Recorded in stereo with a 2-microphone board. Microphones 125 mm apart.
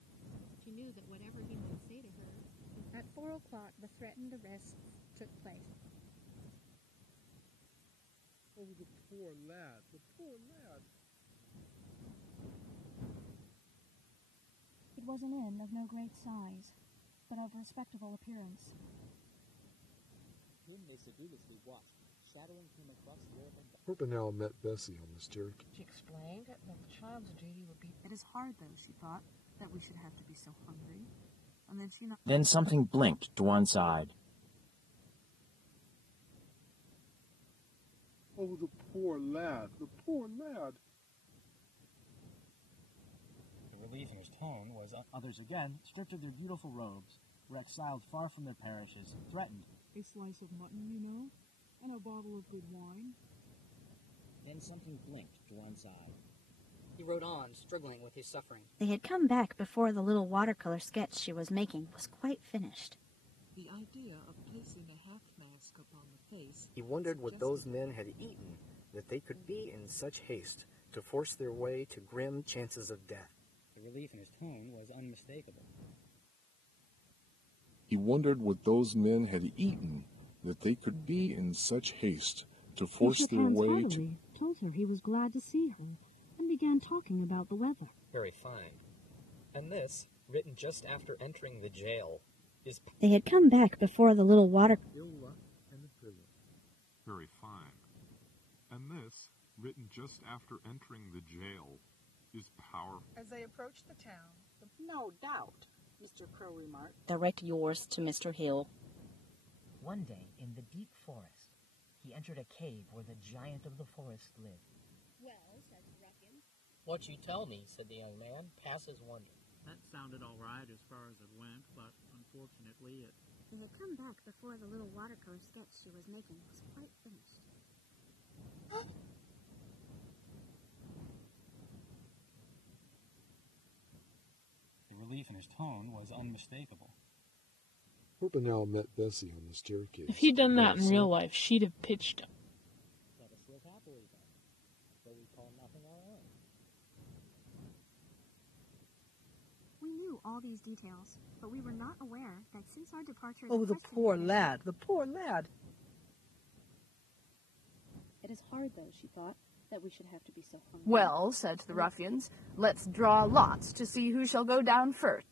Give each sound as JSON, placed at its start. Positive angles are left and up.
{"t": 0.6, "sound": "a woman speaking", "side_deg": 80}
{"t": 2.9, "sound": "a woman speaking", "side_deg": -25}
{"t": 8.6, "sound": "a man speaking", "side_deg": -15}
{"t": 15.0, "sound": "a woman speaking", "side_deg": -75}
{"t": 20.6, "sound": "a man speaking", "side_deg": -35}
{"t": 23.9, "sound": "a man speaking", "side_deg": 0}
{"t": 25.7, "sound": "a woman speaking", "side_deg": 10}
{"t": 28.0, "sound": "a woman speaking", "side_deg": -25}
{"t": 32.3, "sound": "a man speaking", "side_deg": -40}
{"t": 38.4, "sound": "a man speaking", "side_deg": -15}
{"t": 43.7, "sound": "a man speaking", "side_deg": -80}
{"t": 45.1, "sound": "a man speaking", "side_deg": 45}
{"t": 50.0, "sound": "a woman speaking", "side_deg": -90}
{"t": 54.4, "sound": "a man speaking", "side_deg": 55}
{"t": 57.0, "sound": "a man speaking", "side_deg": 70}
{"t": 58.8, "sound": "a woman speaking", "side_deg": -5}
{"t": 63.6, "sound": "a woman speaking", "side_deg": -45}
{"t": 66.8, "sound": "a man speaking", "side_deg": 15}
{"t": 73.8, "sound": "a man speaking", "side_deg": 80}
{"t": 77.9, "sound": "a man speaking", "side_deg": -55}
{"t": 83.0, "sound": "a woman speaking", "side_deg": 80}
{"t": 88.1, "sound": "a man speaking", "side_deg": 75}
{"t": 93.0, "sound": "a woman speaking", "side_deg": -70}
{"t": 94.9, "sound": "a man speaking", "side_deg": 30}
{"t": 97.1, "sound": "a man speaking", "side_deg": 10}
{"t": 103.2, "sound": "a woman speaking", "side_deg": 0}
{"t": 104.8, "sound": "a woman speaking", "side_deg": -40}
{"t": 107.1, "sound": "a woman speaking", "side_deg": -45}
{"t": 109.8, "sound": "a man speaking", "side_deg": 10}
{"t": 115.2, "sound": "a woman speaking", "side_deg": 85}
{"t": 116.9, "sound": "a man speaking", "side_deg": 60}
{"t": 119.7, "sound": "a man speaking", "side_deg": 15}
{"t": 123.5, "sound": "a woman speaking", "side_deg": -25}
{"t": 128.7, "sound": "a gasp", "side_deg": 50}
{"t": 134.9, "sound": "a man speaking", "side_deg": -80}
{"t": 138.2, "sound": "a man speaking", "side_deg": -80}
{"t": 140.1, "sound": "a woman speaking", "side_deg": 65}
{"t": 143.2, "sound": "a man speaking", "side_deg": 45}
{"t": 149.8, "sound": "a woman speaking", "side_deg": 20}
{"t": 153.5, "sound": "a man speaking", "side_deg": 15}
{"t": 158.2, "sound": "a woman speaking", "side_deg": 70}
{"t": 160.9, "sound": "a woman speaking", "side_deg": -20}